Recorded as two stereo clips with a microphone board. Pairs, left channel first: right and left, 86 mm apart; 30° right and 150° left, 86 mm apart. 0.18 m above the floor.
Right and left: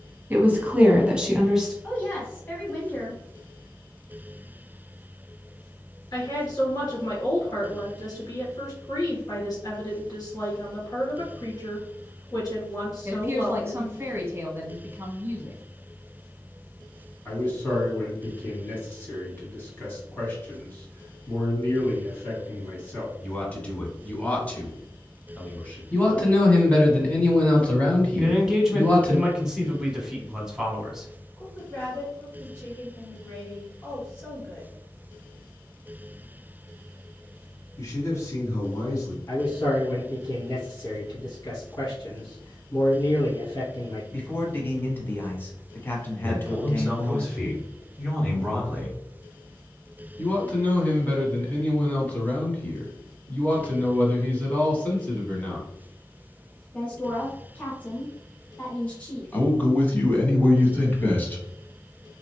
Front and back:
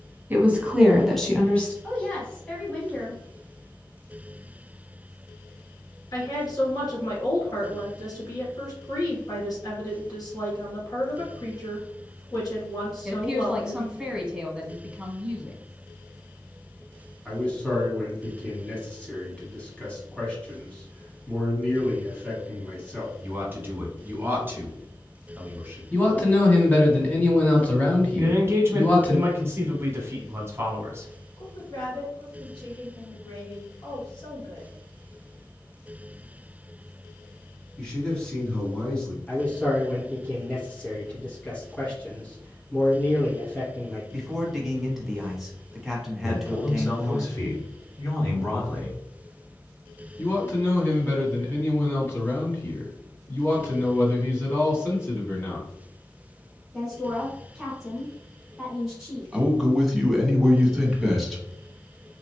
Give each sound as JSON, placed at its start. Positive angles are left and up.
{"t": 0.3, "sound": "a woman speaking", "azimuth_deg": 120, "distance_m": 1.1}
{"t": 1.8, "sound": "a woman speaking", "azimuth_deg": -90, "distance_m": 1.2}
{"t": 6.1, "sound": "a woman speaking", "azimuth_deg": -60, "distance_m": 2.0}
{"t": 13.1, "sound": "a woman speaking", "azimuth_deg": 80, "distance_m": 1.2}
{"t": 17.2, "sound": "a man speaking", "azimuth_deg": -95, "distance_m": 1.6}
{"t": 23.2, "sound": "a man speaking", "azimuth_deg": -155, "distance_m": 1.4}
{"t": 25.9, "sound": "a man speaking", "azimuth_deg": -55, "distance_m": 1.2}
{"t": 28.2, "sound": "a man speaking", "azimuth_deg": 165, "distance_m": 1.3}
{"t": 31.4, "sound": "a woman speaking", "azimuth_deg": -40, "distance_m": 1.9}
{"t": 37.8, "sound": "a man speaking", "azimuth_deg": -110, "distance_m": 1.9}
{"t": 39.3, "sound": "a man speaking", "azimuth_deg": -100, "distance_m": 1.4}
{"t": 44.1, "sound": "a man speaking", "azimuth_deg": -125, "distance_m": 1.1}
{"t": 46.2, "sound": "a man speaking", "azimuth_deg": -30, "distance_m": 2.0}
{"t": 50.2, "sound": "a man speaking", "azimuth_deg": -45, "distance_m": 1.2}
{"t": 56.7, "sound": "a woman speaking", "azimuth_deg": -135, "distance_m": 1.7}
{"t": 59.3, "sound": "a man speaking", "azimuth_deg": -125, "distance_m": 1.1}